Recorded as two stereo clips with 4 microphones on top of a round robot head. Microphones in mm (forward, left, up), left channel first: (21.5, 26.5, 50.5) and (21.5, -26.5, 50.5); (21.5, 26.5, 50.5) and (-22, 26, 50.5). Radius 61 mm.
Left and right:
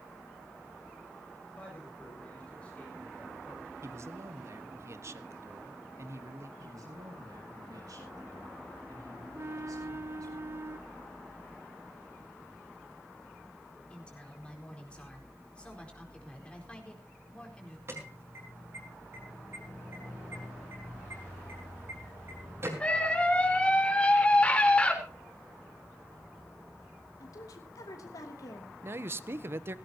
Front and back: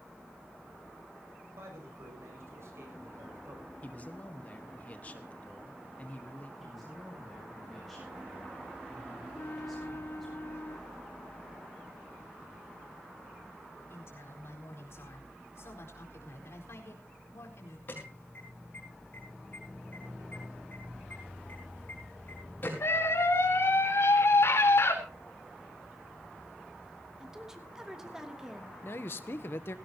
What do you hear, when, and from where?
1.6 s a man speaking: 160° left, 6.5 m
3.8 s a man speaking: 60° right, 1.3 m
6.6 s a man speaking: 95° right, 8.5 m
9.3 s a flute: 45° right, 0.7 m
13.9 s a woman speaking: 20° left, 4.5 m
17.9 s an alarm: 50° right, 5 m
22.8 s a scream: 20° left, 3.5 m
27.2 s a woman speaking: 100° left, 3 m
28.8 s a man speaking: 45° right, 0.9 m